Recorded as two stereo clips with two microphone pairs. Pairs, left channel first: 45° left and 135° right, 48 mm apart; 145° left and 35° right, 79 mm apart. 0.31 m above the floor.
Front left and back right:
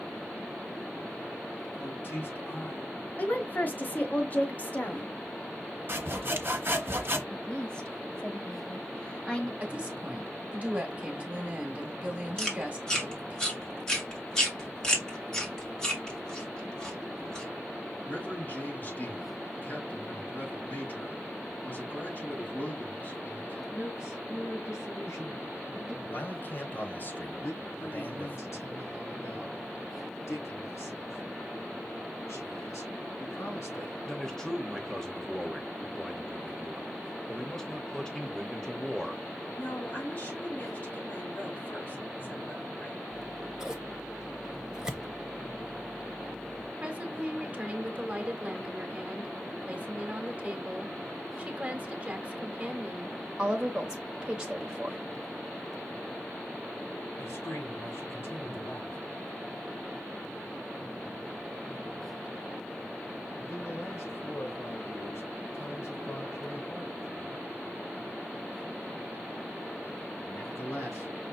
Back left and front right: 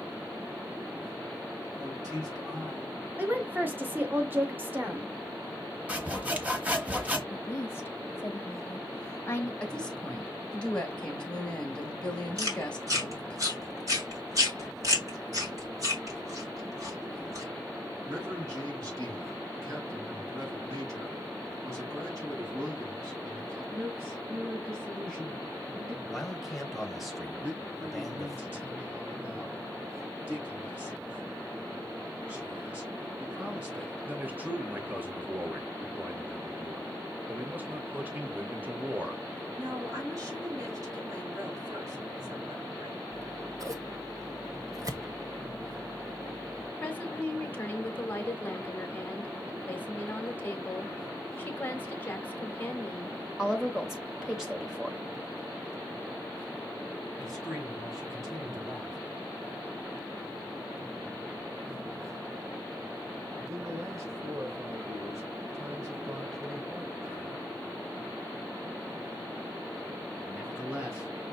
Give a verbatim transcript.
We went first to see old Jacob Stone. At least, said Mary. And at this point, the duet came to an end, and Billy and her guests Reverend James Dean, captain and brevet major, was a graduate of Williams and Notes were disillusioned. While encamped on the street, the band of ridiculous. We promised that. That is true, my cousin of Warwick, replied the Billy. But we must not plunge England into war. No, I must surely manage to get my rope first, said William. Presently, returning with a lighted lamp in her hand, placing it on the table, she glanced at Jack's companion. Oliver Goldsmith, page thirty-four. He screamed while she continued to laugh. In the last four or five years, times have gone pretty hard. Nevertheless,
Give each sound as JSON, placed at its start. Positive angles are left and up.
{"t": 1.8, "sound": "a man speaking", "azimuth_deg": 0, "distance_m": 2.5}
{"t": 3.2, "sound": "a woman speaking", "azimuth_deg": 15, "distance_m": 1.1}
{"t": 5.9, "sound": "sawing", "azimuth_deg": -110, "distance_m": 0.9}
{"t": 7.3, "sound": "a woman speaking", "azimuth_deg": 105, "distance_m": 1.0}
{"t": 9.6, "sound": "a woman speaking", "azimuth_deg": -150, "distance_m": 1.5}
{"t": 12.4, "sound": "chewing", "azimuth_deg": -25, "distance_m": 1.9}
{"t": 18.1, "sound": "a man speaking", "azimuth_deg": 0, "distance_m": 2.5}
{"t": 23.7, "sound": "a woman speaking", "azimuth_deg": 25, "distance_m": 2.5}
{"t": 26.1, "sound": "a man speaking", "azimuth_deg": 55, "distance_m": 1.2}
{"t": 27.4, "sound": "a man speaking", "azimuth_deg": 25, "distance_m": 4.0}
{"t": 34.1, "sound": "a man speaking", "azimuth_deg": -20, "distance_m": 0.9}
{"t": 39.6, "sound": "a woman speaking", "azimuth_deg": -5, "distance_m": 2.5}
{"t": 43.1, "sound": "scissors", "azimuth_deg": -65, "distance_m": 0.8}
{"t": 46.8, "sound": "a woman speaking", "azimuth_deg": -170, "distance_m": 1.1}
{"t": 53.4, "sound": "a woman speaking", "azimuth_deg": -115, "distance_m": 1.0}
{"t": 57.2, "sound": "a man speaking", "azimuth_deg": 10, "distance_m": 4.0}
{"t": 63.4, "sound": "a man speaking", "azimuth_deg": 15, "distance_m": 3.5}
{"t": 70.3, "sound": "a man speaking", "azimuth_deg": 25, "distance_m": 3.5}